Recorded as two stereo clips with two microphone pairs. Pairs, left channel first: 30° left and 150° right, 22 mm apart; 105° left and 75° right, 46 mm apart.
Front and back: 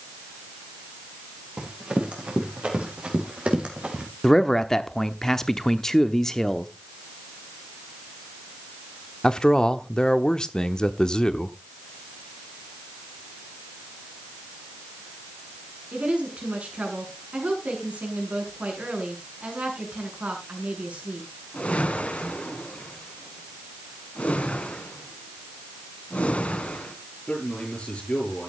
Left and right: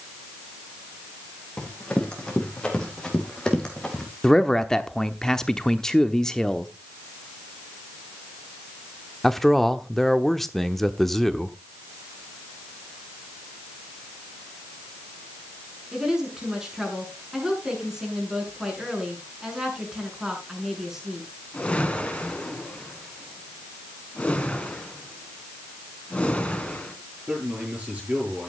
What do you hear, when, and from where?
1.6 s running footsteps: straight behind, 6 m
4.2 s a man speaking: 50° left, 0.9 m
9.2 s a man speaking: 25° left, 1.0 m
15.9 s a woman speaking: 150° right, 6.5 m
21.5 s a whoosh: 40° left, 3 m
27.3 s a man speaking: 10° right, 8 m